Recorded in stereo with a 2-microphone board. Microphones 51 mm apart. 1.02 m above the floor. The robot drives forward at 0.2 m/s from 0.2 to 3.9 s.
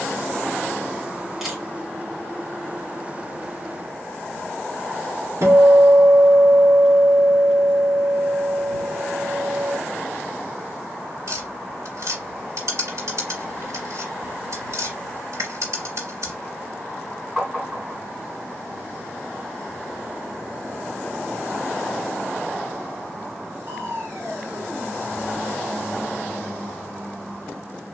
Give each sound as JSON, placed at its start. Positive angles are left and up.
{"t": 1.4, "sound": "a camera shutter", "side_deg": -5, "distance_m": 1.6}
{"t": 5.4, "sound": "a guitar", "side_deg": -65, "distance_m": 1.0}
{"t": 11.3, "sound": "tapping", "side_deg": -70, "distance_m": 2.0}
{"t": 17.4, "sound": "tapping", "side_deg": -10, "distance_m": 2.5}
{"t": 23.7, "sound": "crushing", "side_deg": -60, "distance_m": 1.5}